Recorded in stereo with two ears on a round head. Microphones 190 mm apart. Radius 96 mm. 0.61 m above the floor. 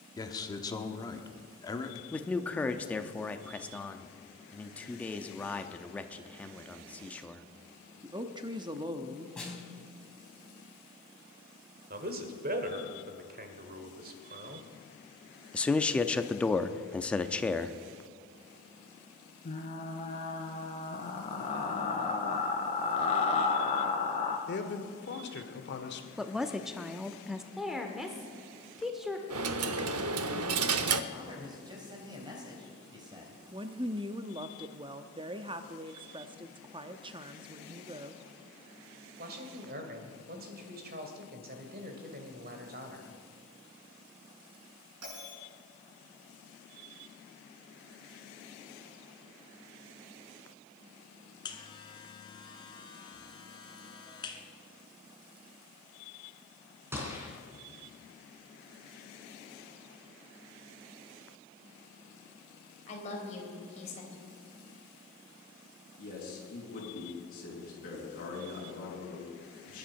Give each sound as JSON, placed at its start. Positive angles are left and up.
{"t": 0.2, "sound": "a man speaking", "side_deg": 20, "distance_m": 1.3}
{"t": 2.1, "sound": "a man speaking", "side_deg": 5, "distance_m": 0.8}
{"t": 8.0, "sound": "a woman speaking", "side_deg": -20, "distance_m": 1.0}
{"t": 9.4, "sound": "a snare drum", "side_deg": 0, "distance_m": 5.0}
{"t": 11.9, "sound": "a man speaking", "side_deg": -45, "distance_m": 2.0}
{"t": 15.5, "sound": "a man speaking", "side_deg": 5, "distance_m": 0.6}
{"t": 19.4, "sound": "frying", "side_deg": 30, "distance_m": 2.0}
{"t": 24.5, "sound": "a man speaking", "side_deg": 55, "distance_m": 1.9}
{"t": 26.2, "sound": "a woman speaking", "side_deg": 0, "distance_m": 0.7}
{"t": 27.6, "sound": "a woman speaking", "side_deg": 0, "distance_m": 1.3}
{"t": 29.3, "sound": "a dropped coin", "side_deg": -70, "distance_m": 0.8}
{"t": 31.1, "sound": "a man speaking", "side_deg": -20, "distance_m": 3.0}
{"t": 33.5, "sound": "a woman speaking", "side_deg": -25, "distance_m": 0.6}
{"t": 39.2, "sound": "a man speaking", "side_deg": -45, "distance_m": 2.0}
{"t": 45.0, "sound": "a bell", "side_deg": -80, "distance_m": 7.5}
{"t": 51.5, "sound": "a buzzer", "side_deg": 20, "distance_m": 1.6}
{"t": 56.9, "sound": "a gunshot", "side_deg": -10, "distance_m": 3.0}
{"t": 62.9, "sound": "a woman speaking", "side_deg": 30, "distance_m": 3.5}
{"t": 66.0, "sound": "a man speaking", "side_deg": 40, "distance_m": 6.0}